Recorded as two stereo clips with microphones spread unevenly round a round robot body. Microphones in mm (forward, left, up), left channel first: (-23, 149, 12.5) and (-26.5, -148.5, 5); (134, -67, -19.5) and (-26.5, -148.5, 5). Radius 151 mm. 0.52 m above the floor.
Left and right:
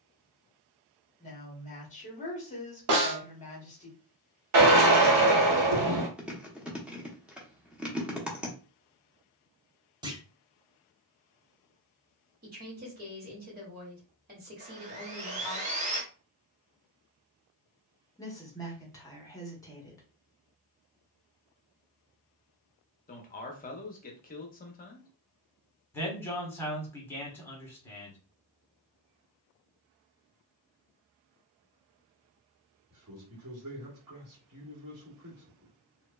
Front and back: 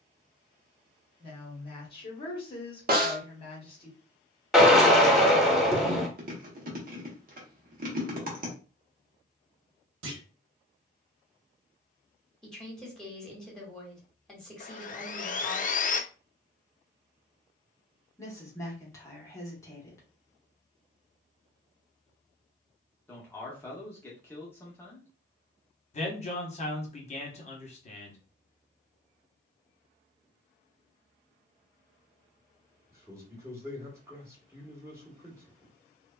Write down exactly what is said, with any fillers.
Now match your verses while Her Majesty. He trained his gaze into the void and succeeded only in following. Missus McIntyre hesitated. Don't our fellows get killed sometimes? Then John Silence began to understand. It was because they had grasped universal principle.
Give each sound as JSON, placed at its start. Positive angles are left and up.
{"t": 1.2, "sound": "a woman speaking", "azimuth_deg": 35, "distance_m": 1.0}
{"t": 2.9, "sound": "a snare drum", "azimuth_deg": -115, "distance_m": 1.0}
{"t": 4.5, "sound": "a drill", "azimuth_deg": -65, "distance_m": 1.1}
{"t": 6.2, "sound": "chewing", "azimuth_deg": -175, "distance_m": 0.7}
{"t": 10.0, "sound": "a clunk", "azimuth_deg": -165, "distance_m": 0.8}
{"t": 12.4, "sound": "a woman speaking", "azimuth_deg": -50, "distance_m": 1.5}
{"t": 14.6, "sound": "sawing", "azimuth_deg": -20, "distance_m": 0.5}
{"t": 18.2, "sound": "a woman speaking", "azimuth_deg": 25, "distance_m": 0.9}
{"t": 23.1, "sound": "a man speaking", "azimuth_deg": 70, "distance_m": 0.7}
{"t": 25.9, "sound": "a man speaking", "azimuth_deg": 5, "distance_m": 1.0}
{"t": 32.9, "sound": "a man speaking", "azimuth_deg": -70, "distance_m": 1.2}